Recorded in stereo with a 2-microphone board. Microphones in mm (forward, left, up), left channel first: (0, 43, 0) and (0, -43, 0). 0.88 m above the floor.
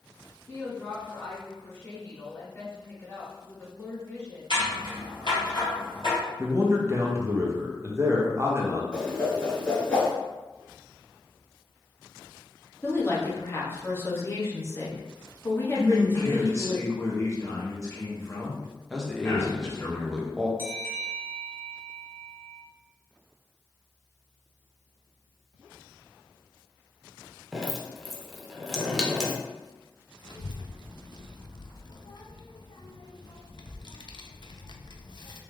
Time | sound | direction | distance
0.5 | a woman speaking | 20° left (ahead or behind) | 1.7 m
4.5 | scissors | 65° left (ahead or behind) | 1.8 m
6.4 | a man speaking | 30° right (ahead or behind) | 0.8 m
8.9 | a whoosh | 15° left (ahead or behind) | 1.5 m
12.8 | a woman speaking | 25° left (ahead or behind) | 1.0 m
15.8 | a man speaking | 30° left (ahead or behind) | 1.2 m
18.9 | a man speaking | centre (ahead or behind) | 0.7 m
20.6 | a bell | 25° left (ahead or behind) | 1.0 m
27.5 | dripping | centre (ahead or behind) | 0.8 m
30.2 | a child speaking | 55° left (ahead or behind) | 0.5 m